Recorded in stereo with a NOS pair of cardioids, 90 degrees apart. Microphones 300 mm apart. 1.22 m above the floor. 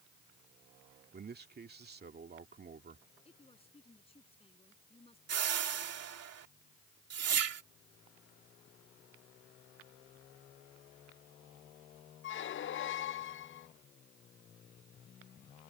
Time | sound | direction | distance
1.1 | a man speaking | 35° right | ?
3.2 | a woman speaking | 20° left | ?
5.3 | a whoosh | 55° right | ?
12.2 | a squeak | 45° left | ?